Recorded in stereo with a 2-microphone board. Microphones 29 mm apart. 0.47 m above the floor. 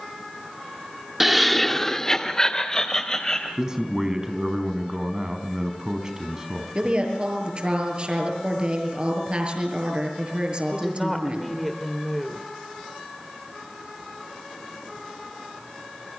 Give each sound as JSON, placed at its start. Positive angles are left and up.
{"t": 1.2, "sound": "laughter", "side_deg": -5, "distance_m": 0.7}
{"t": 3.6, "sound": "a man speaking", "side_deg": -25, "distance_m": 4.0}
{"t": 6.8, "sound": "a woman speaking", "side_deg": -35, "distance_m": 7.0}
{"t": 10.7, "sound": "a woman speaking", "side_deg": 0, "distance_m": 1.6}